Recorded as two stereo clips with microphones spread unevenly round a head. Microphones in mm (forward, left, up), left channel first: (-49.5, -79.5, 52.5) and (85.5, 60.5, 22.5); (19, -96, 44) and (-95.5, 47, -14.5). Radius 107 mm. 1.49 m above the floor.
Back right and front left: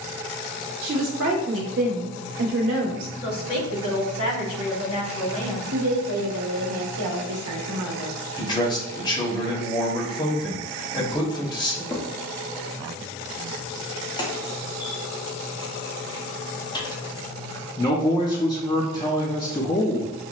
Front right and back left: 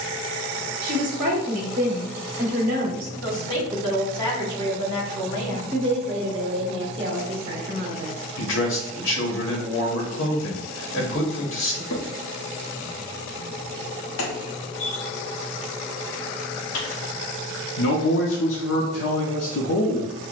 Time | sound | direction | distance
0.8 | a woman speaking | 75° left | 1.0 m
3.2 | a woman speaking | 120° right | 1.7 m
5.7 | a woman speaking | 55° left | 0.9 m
8.4 | a man speaking | 65° right | 1.2 m
11.9 | a crack | 65° right | 0.7 m
17.8 | a man speaking | 60° right | 0.6 m